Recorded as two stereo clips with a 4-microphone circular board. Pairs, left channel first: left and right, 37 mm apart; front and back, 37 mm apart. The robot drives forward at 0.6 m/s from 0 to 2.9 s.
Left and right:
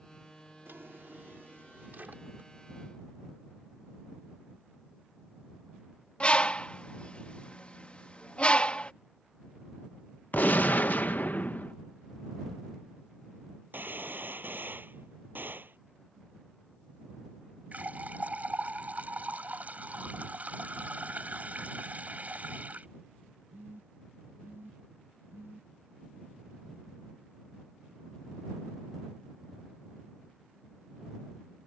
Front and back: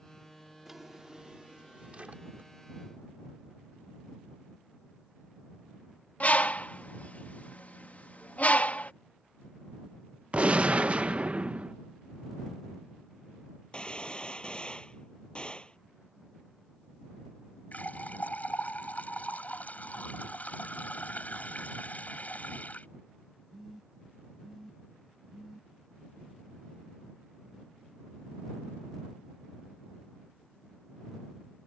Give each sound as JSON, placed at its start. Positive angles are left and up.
{"t": 0.7, "sound": "a drawer", "azimuth_deg": -100}
{"t": 6.2, "sound": "a bird", "azimuth_deg": 35}
{"t": 10.3, "sound": "a gunshot", "azimuth_deg": 125}
{"t": 13.7, "sound": "a gunshot", "azimuth_deg": -60}
{"t": 17.7, "sound": "a running tap", "azimuth_deg": -45}
{"t": 23.5, "sound": "a phone buzzing", "azimuth_deg": -90}